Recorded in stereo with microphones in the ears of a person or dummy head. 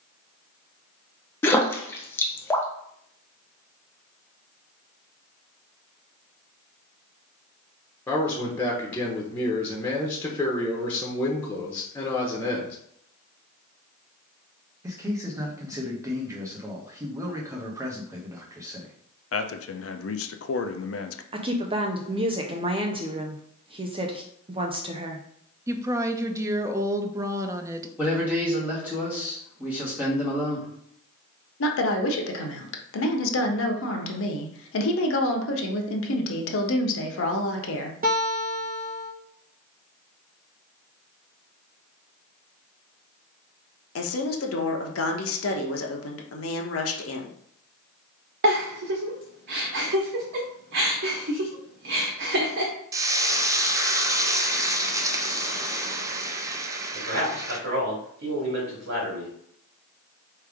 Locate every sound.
1.4 s a splash: 15° left (ahead or behind), 0.7 m
8.1 s a man speaking: 20° left (ahead or behind), 0.9 m
14.8 s a man speaking: 25° right (ahead or behind), 0.8 m
19.3 s a man speaking: 80° left, 0.7 m
21.3 s a woman speaking: 20° right (ahead or behind), 0.6 m
25.7 s a woman speaking: 15° right (ahead or behind), 0.7 m
28.0 s a man speaking: 5° right (ahead or behind), 2 m
31.6 s a woman speaking: 80° left, 1.1 m
38.0 s a guitar: 45° right (ahead or behind), 1.2 m
44.0 s a woman speaking: 80° left, 1.1 m
48.4 s a giggle: 65° right (ahead or behind), 1.4 m
52.9 s frying: 10° right (ahead or behind), 0.6 m
56.9 s a man speaking: 70° right (ahead or behind), 1.9 m